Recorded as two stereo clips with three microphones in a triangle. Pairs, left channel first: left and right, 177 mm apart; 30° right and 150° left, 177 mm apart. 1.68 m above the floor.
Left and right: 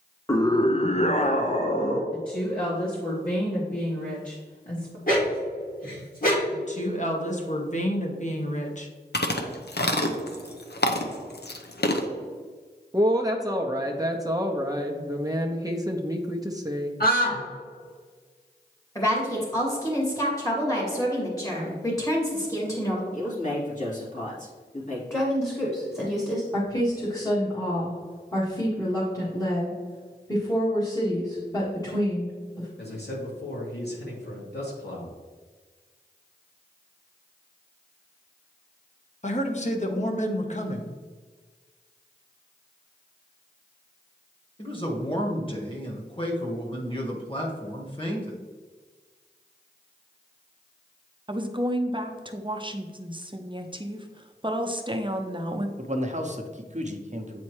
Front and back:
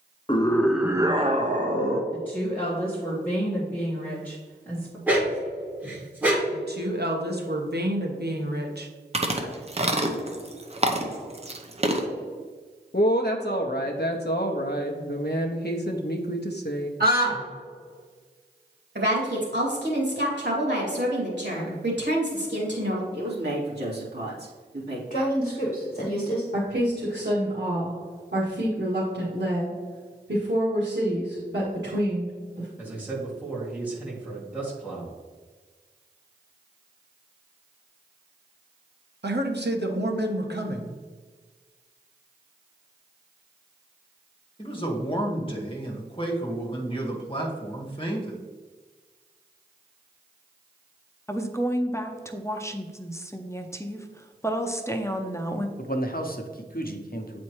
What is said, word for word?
The two eldest were vain of being rich, and sp- the two eldest were vain of being rich. Oh, that's all right, that's all right, the man hastened meekly to say. Ah! Eradicates all skin and scalp trouble by absorbing the germ. Returns the skin to normal. It was made for Joseph Potts, who made... Driving the screws, said Eustace. Our pace took sudden awe. Our feet reluctant led. Before were cities, but between... As I said before, he is heading for a dust cloud. I heard him say that more men were coming. It was a warm day, and a Quaker woman near the platform fainted. I was going back to Washington soon, Yetive, but I'll stay on now. But when the house of Kikuji came to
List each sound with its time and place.
0.3 s a scream: 20° left, 0.6 m; by 2.0 s 135° left, 0.9 m
2.1 s a woman speaking: 50° left, 1.4 m
5.1 s a dog barking: 70° left, 2.0 m
6.5 s a woman speaking: 135° left, 1.0 m
9.1 s chewing: 100° left, 0.7 m
12.9 s a woman speaking: 20° right, 0.6 m
17.0 s a scream: 120° left, 1.9 m
18.9 s a woman speaking: 160° left, 2.5 m
23.1 s a man speaking: 135° left, 2.5 m
25.1 s a woman speaking: 15° left, 1.3 m
26.5 s a woman speaking: 160° left, 1.6 m
32.8 s a man speaking: 70° left, 2.5 m
39.2 s a man speaking: 135° left, 1.0 m
44.6 s a man speaking: 30° left, 1.5 m
51.3 s a woman speaking: 85° right, 0.6 m
55.8 s a man speaking: 50° right, 0.8 m